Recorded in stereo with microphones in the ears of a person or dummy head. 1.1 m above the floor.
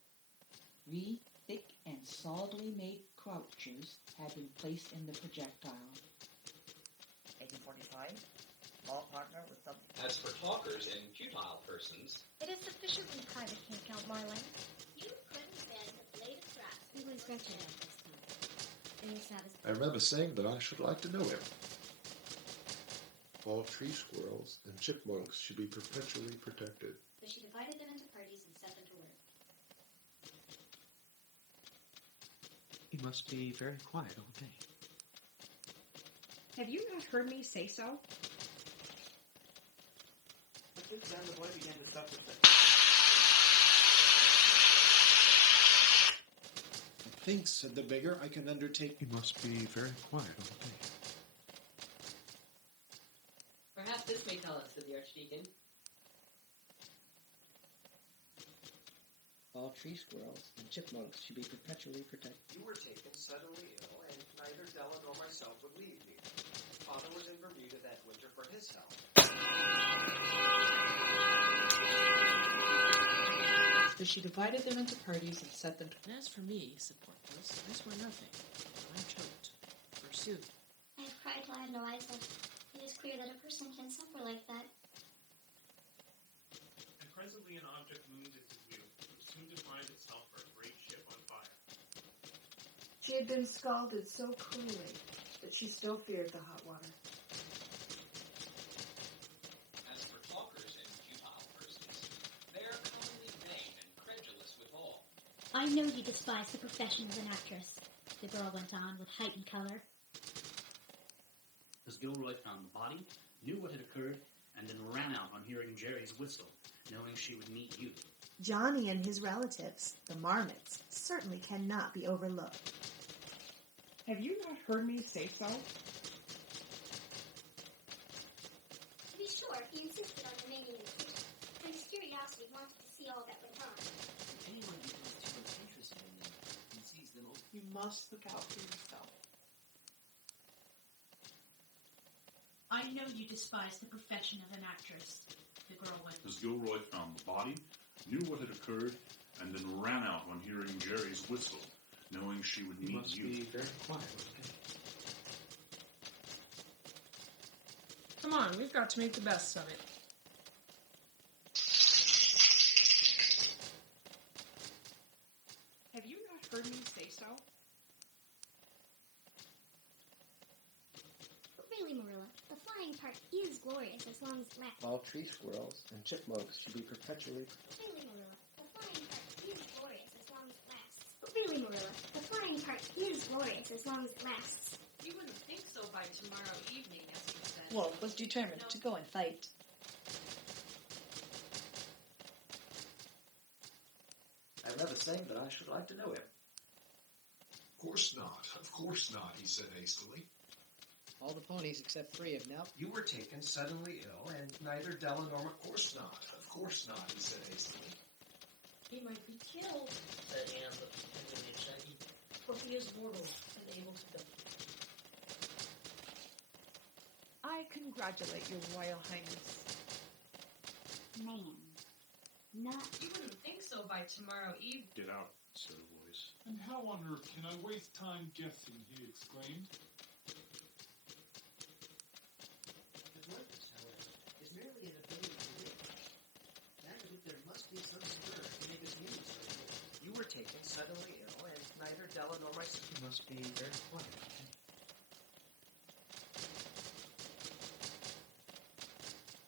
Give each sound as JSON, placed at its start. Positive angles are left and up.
{"t": 0.9, "sound": "a woman speaking", "side_deg": 25, "distance_m": 0.9}
{"t": 7.4, "sound": "a man speaking", "side_deg": -15, "distance_m": 1.1}
{"t": 10.0, "sound": "a man speaking", "side_deg": 45, "distance_m": 3.0}
{"t": 12.4, "sound": "a woman speaking", "side_deg": -5, "distance_m": 1.1}
{"t": 14.9, "sound": "a woman speaking", "side_deg": 55, "distance_m": 2.5}
{"t": 16.9, "sound": "a woman speaking", "side_deg": -45, "distance_m": 1.3}
{"t": 19.6, "sound": "a man speaking", "side_deg": -45, "distance_m": 0.9}
{"t": 23.4, "sound": "a man speaking", "side_deg": -45, "distance_m": 1.2}
{"t": 27.2, "sound": "a woman speaking", "side_deg": 75, "distance_m": 3.0}
{"t": 32.9, "sound": "a man speaking", "side_deg": 70, "distance_m": 0.7}
{"t": 36.6, "sound": "a woman speaking", "side_deg": 40, "distance_m": 0.6}
{"t": 40.8, "sound": "a man speaking", "side_deg": 15, "distance_m": 2.5}
{"t": 42.4, "sound": "a hiss", "side_deg": 80, "distance_m": 0.6}
{"t": 47.0, "sound": "a man speaking", "side_deg": -60, "distance_m": 1.2}
{"t": 49.0, "sound": "a man speaking", "side_deg": 65, "distance_m": 0.6}
{"t": 53.8, "sound": "a man speaking", "side_deg": 80, "distance_m": 4.5}
{"t": 59.5, "sound": "a man speaking", "side_deg": 35, "distance_m": 0.8}
{"t": 62.5, "sound": "a man speaking", "side_deg": 80, "distance_m": 4.0}
{"t": 69.2, "sound": "an alarm", "side_deg": 5, "distance_m": 1.0}
{"t": 74.0, "sound": "a woman speaking", "side_deg": 20, "distance_m": 1.1}
{"t": 76.0, "sound": "a woman speaking", "side_deg": -55, "distance_m": 0.9}
{"t": 81.0, "sound": "a woman speaking", "side_deg": -20, "distance_m": 2.5}
{"t": 87.0, "sound": "a man speaking", "side_deg": 85, "distance_m": 4.5}
{"t": 93.0, "sound": "a woman speaking", "side_deg": 20, "distance_m": 2.0}
{"t": 99.8, "sound": "a man speaking", "side_deg": 75, "distance_m": 6.0}
{"t": 105.5, "sound": "a woman speaking", "side_deg": 30, "distance_m": 0.7}
{"t": 111.9, "sound": "a man speaking", "side_deg": 55, "distance_m": 2.0}
{"t": 118.4, "sound": "a woman speaking", "side_deg": -15, "distance_m": 0.8}
{"t": 124.1, "sound": "a woman speaking", "side_deg": 40, "distance_m": 0.9}
{"t": 129.1, "sound": "a woman speaking", "side_deg": 80, "distance_m": 5.0}
{"t": 134.3, "sound": "a man speaking", "side_deg": 65, "distance_m": 5.0}
{"t": 137.5, "sound": "a woman speaking", "side_deg": 45, "distance_m": 2.0}
{"t": 142.7, "sound": "a woman speaking", "side_deg": 90, "distance_m": 5.5}
{"t": 146.2, "sound": "a man speaking", "side_deg": 65, "distance_m": 2.0}
{"t": 152.8, "sound": "a man speaking", "side_deg": 65, "distance_m": 3.5}
{"t": 158.2, "sound": "a woman speaking", "side_deg": -60, "distance_m": 1.2}
{"t": 161.6, "sound": "crumpling", "side_deg": -30, "distance_m": 2.5}
{"t": 165.9, "sound": "a woman speaking", "side_deg": 65, "distance_m": 1.4}
{"t": 171.6, "sound": "a woman speaking", "side_deg": -70, "distance_m": 0.7}
{"t": 174.8, "sound": "a man speaking", "side_deg": 25, "distance_m": 1.2}
{"t": 177.7, "sound": "a woman speaking", "side_deg": 75, "distance_m": 3.5}
{"t": 181.2, "sound": "a woman speaking", "side_deg": 65, "distance_m": 2.5}
{"t": 185.0, "sound": "a woman speaking", "side_deg": 75, "distance_m": 3.0}
{"t": 187.7, "sound": "a woman speaking", "side_deg": 5, "distance_m": 1.2}
{"t": 194.6, "sound": "a man speaking", "side_deg": 80, "distance_m": 2.0}
{"t": 197.8, "sound": "a man speaking", "side_deg": 65, "distance_m": 4.5}
{"t": 201.2, "sound": "a man speaking", "side_deg": -45, "distance_m": 0.7}
{"t": 202.8, "sound": "a man speaking", "side_deg": 65, "distance_m": 3.5}
{"t": 205.6, "sound": "a man speaking", "side_deg": 80, "distance_m": 4.5}
{"t": 208.9, "sound": "a man speaking", "side_deg": 80, "distance_m": 4.5}
{"t": 213.2, "sound": "chopping", "side_deg": 70, "distance_m": 2.5}
{"t": 217.4, "sound": "a woman speaking", "side_deg": -10, "distance_m": 0.7}
{"t": 221.2, "sound": "a woman speaking", "side_deg": 35, "distance_m": 1.2}
{"t": 223.0, "sound": "a woman speaking", "side_deg": 65, "distance_m": 4.0}
{"t": 224.9, "sound": "a man speaking", "side_deg": 65, "distance_m": 1.3}
{"t": 226.4, "sound": "a man speaking", "side_deg": 70, "distance_m": 2.5}
{"t": 233.1, "sound": "a man speaking", "side_deg": 50, "distance_m": 3.5}
{"t": 240.0, "sound": "a man speaking", "side_deg": 80, "distance_m": 1.6}
{"t": 242.9, "sound": "a man speaking", "side_deg": 45, "distance_m": 1.8}